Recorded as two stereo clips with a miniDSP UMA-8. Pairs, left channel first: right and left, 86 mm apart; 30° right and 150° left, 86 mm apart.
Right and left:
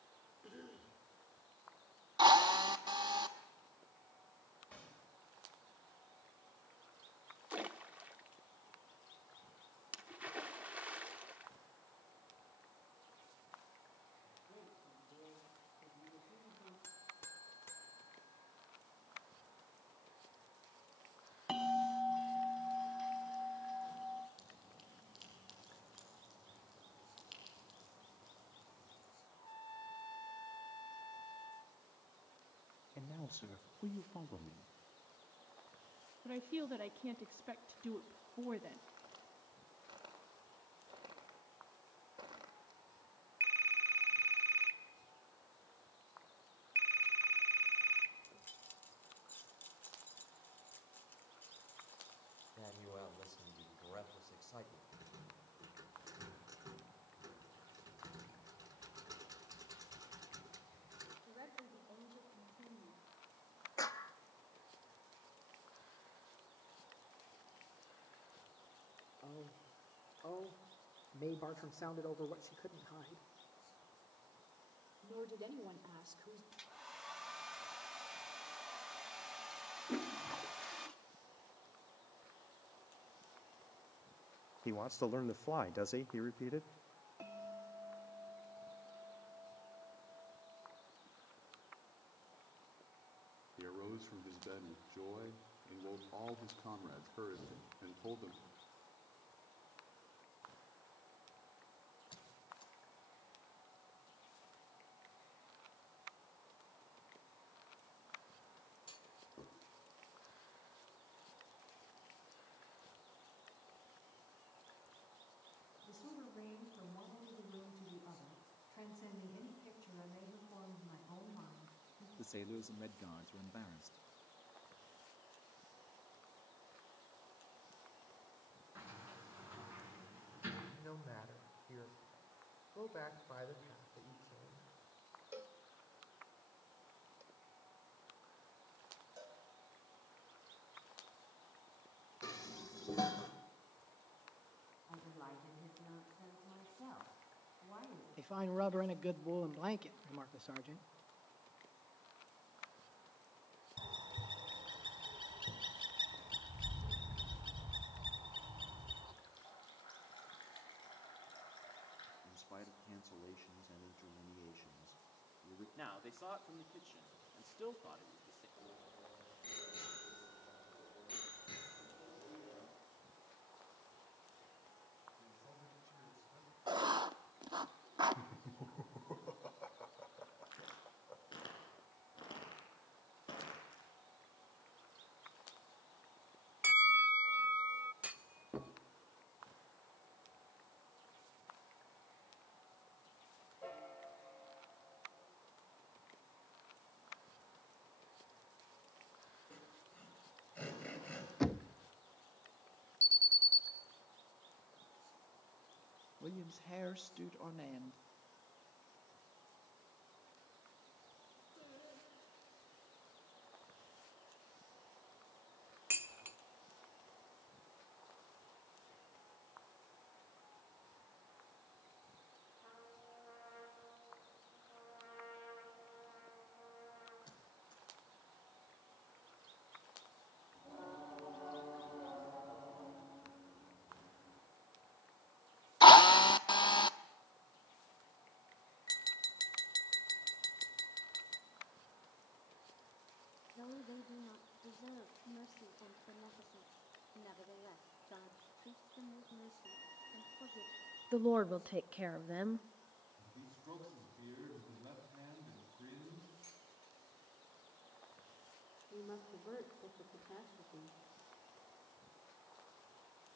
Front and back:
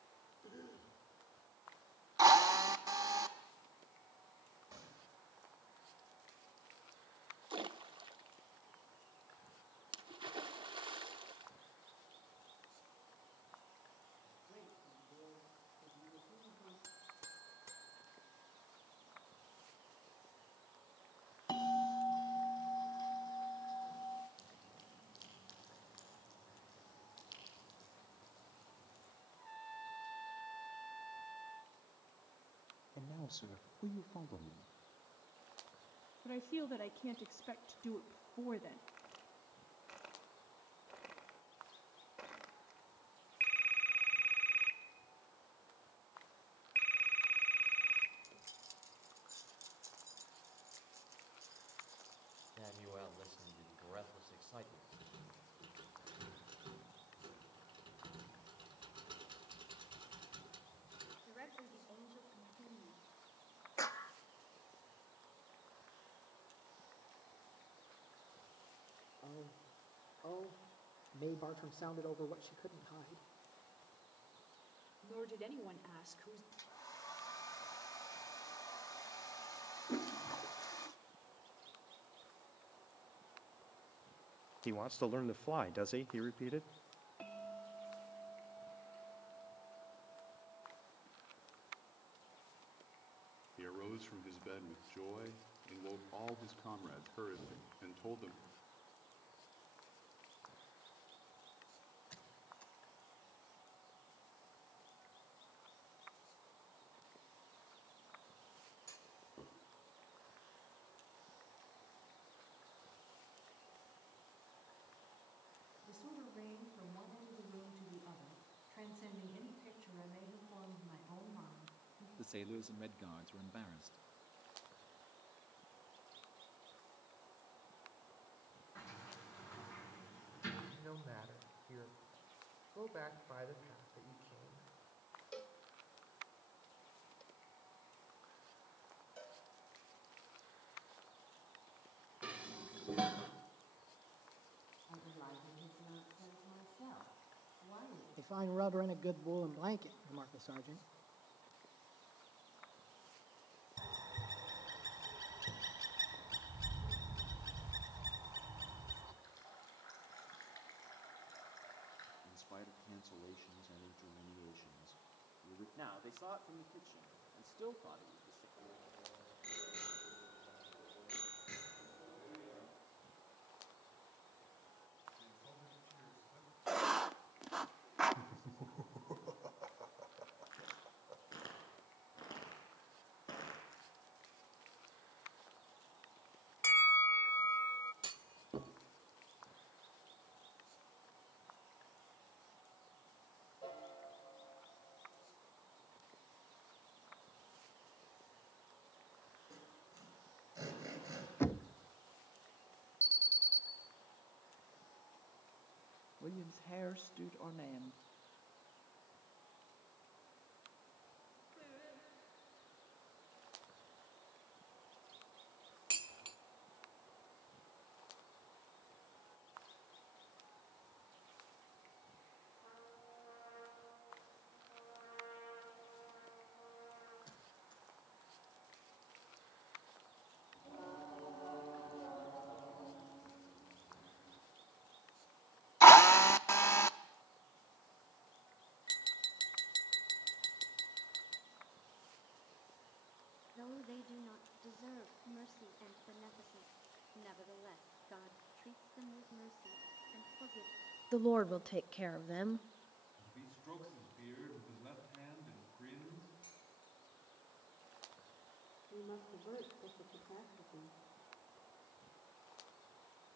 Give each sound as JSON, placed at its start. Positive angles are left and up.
{"t": 0.4, "sound": "a cough", "azimuth_deg": 10, "distance_m": 2.5}
{"t": 2.2, "sound": "a drill", "azimuth_deg": 105, "distance_m": 1.9}
{"t": 4.7, "sound": "a gunshot", "azimuth_deg": -165, "distance_m": 4.0}
{"t": 7.5, "sound": "a splash", "azimuth_deg": 160, "distance_m": 0.9}
{"t": 14.2, "sound": "a man speaking", "azimuth_deg": -95, "distance_m": 10.0}
{"t": 16.8, "sound": "a buzzer", "azimuth_deg": -155, "distance_m": 1.6}
{"t": 21.5, "sound": "a bell", "azimuth_deg": 5, "distance_m": 1.9}
{"t": 24.4, "sound": "dripping", "azimuth_deg": 0, "distance_m": 6.0}
{"t": 29.4, "sound": "a trumpet", "azimuth_deg": -115, "distance_m": 0.9}
{"t": 33.0, "sound": "a man speaking", "azimuth_deg": -40, "distance_m": 1.1}
{"t": 36.2, "sound": "a woman speaking", "azimuth_deg": 25, "distance_m": 0.9}
{"t": 38.9, "sound": "a crack", "azimuth_deg": 65, "distance_m": 3.0}
{"t": 43.4, "sound": "a phone ringing", "azimuth_deg": 35, "distance_m": 1.2}
{"t": 48.2, "sound": "keys jangling", "azimuth_deg": -160, "distance_m": 1.4}
{"t": 52.6, "sound": "a man speaking", "azimuth_deg": -135, "distance_m": 3.5}
{"t": 54.9, "sound": "a rattle", "azimuth_deg": 135, "distance_m": 2.0}
{"t": 61.3, "sound": "a woman speaking", "azimuth_deg": 70, "distance_m": 2.5}
{"t": 63.8, "sound": "a clap", "azimuth_deg": -65, "distance_m": 0.9}
{"t": 69.2, "sound": "a man speaking", "azimuth_deg": -45, "distance_m": 1.5}
{"t": 75.0, "sound": "a woman speaking", "azimuth_deg": 60, "distance_m": 2.0}
{"t": 76.5, "sound": "a hair dryer", "azimuth_deg": 5, "distance_m": 1.0}
{"t": 79.9, "sound": "a toilet flushing", "azimuth_deg": -15, "distance_m": 1.0}
{"t": 84.7, "sound": "a man speaking", "azimuth_deg": -100, "distance_m": 0.6}
{"t": 87.2, "sound": "a bell", "azimuth_deg": 40, "distance_m": 1.5}
{"t": 93.6, "sound": "a man speaking", "azimuth_deg": 55, "distance_m": 2.0}
{"t": 97.3, "sound": "tearing paper", "azimuth_deg": -65, "distance_m": 7.5}
{"t": 102.1, "sound": "a squeak", "azimuth_deg": -105, "distance_m": 2.5}
{"t": 108.9, "sound": "a clunk", "azimuth_deg": -80, "distance_m": 1.5}
{"t": 115.9, "sound": "a woman speaking", "azimuth_deg": -130, "distance_m": 7.0}
{"t": 122.2, "sound": "a man speaking", "azimuth_deg": -135, "distance_m": 0.8}
{"t": 128.8, "sound": "a sliding door", "azimuth_deg": 25, "distance_m": 8.0}
{"t": 130.7, "sound": "a man speaking", "azimuth_deg": -145, "distance_m": 2.5}
{"t": 135.3, "sound": "a cowbell", "azimuth_deg": 45, "distance_m": 1.0}
{"t": 139.2, "sound": "a cowbell", "azimuth_deg": 45, "distance_m": 3.0}
{"t": 142.2, "sound": "dishes clattering", "azimuth_deg": -135, "distance_m": 2.5}
{"t": 144.9, "sound": "a woman speaking", "azimuth_deg": -15, "distance_m": 6.0}
{"t": 148.2, "sound": "a man speaking", "azimuth_deg": 170, "distance_m": 0.8}
{"t": 153.8, "sound": "a bird", "azimuth_deg": 100, "distance_m": 2.0}
{"t": 159.2, "sound": "a running tap", "azimuth_deg": -80, "distance_m": 6.0}
{"t": 162.2, "sound": "a man speaking", "azimuth_deg": -50, "distance_m": 1.5}
{"t": 165.8, "sound": "a man speaking", "azimuth_deg": 180, "distance_m": 1.9}
{"t": 168.6, "sound": "a bicycle bell", "azimuth_deg": -110, "distance_m": 9.0}
{"t": 175.2, "sound": "a man speaking", "azimuth_deg": 35, "distance_m": 5.0}
{"t": 176.7, "sound": "writing", "azimuth_deg": 65, "distance_m": 0.7}
{"t": 178.2, "sound": "laughter", "azimuth_deg": -165, "distance_m": 2.0}
{"t": 180.5, "sound": "a crack", "azimuth_deg": -70, "distance_m": 6.0}
{"t": 186.6, "sound": "a bell", "azimuth_deg": 30, "distance_m": 0.7}
{"t": 188.0, "sound": "a clunk", "azimuth_deg": 160, "distance_m": 0.8}
{"t": 193.6, "sound": "a piano", "azimuth_deg": -20, "distance_m": 2.5}
{"t": 199.5, "sound": "sawing", "azimuth_deg": -160, "distance_m": 6.5}
{"t": 201.4, "sound": "knocking", "azimuth_deg": -10, "distance_m": 0.6}
{"t": 203.0, "sound": "an alarm", "azimuth_deg": 35, "distance_m": 1.6}
{"t": 206.2, "sound": "a woman speaking", "azimuth_deg": 0, "distance_m": 1.1}
{"t": 211.6, "sound": "singing", "azimuth_deg": -100, "distance_m": 3.5}
{"t": 215.9, "sound": "dishes clattering", "azimuth_deg": 150, "distance_m": 0.9}
{"t": 222.6, "sound": "a trumpet", "azimuth_deg": -15, "distance_m": 9.0}
{"t": 227.3, "sound": "a squeak", "azimuth_deg": -60, "distance_m": 4.5}
{"t": 230.6, "sound": "singing", "azimuth_deg": -10, "distance_m": 7.5}
{"t": 235.8, "sound": "a drill", "azimuth_deg": -85, "distance_m": 0.7}
{"t": 238.9, "sound": "tapping", "azimuth_deg": -55, "distance_m": 1.1}
{"t": 243.6, "sound": "a woman speaking", "azimuth_deg": -115, "distance_m": 1.7}
{"t": 249.7, "sound": "a violin", "azimuth_deg": -155, "distance_m": 8.0}
{"t": 251.1, "sound": "a woman speaking", "azimuth_deg": 40, "distance_m": 0.5}
{"t": 253.2, "sound": "a man speaking", "azimuth_deg": 45, "distance_m": 5.5}
{"t": 256.4, "sound": "dishes clattering", "azimuth_deg": -50, "distance_m": 5.5}
{"t": 258.9, "sound": "a woman speaking", "azimuth_deg": -25, "distance_m": 2.5}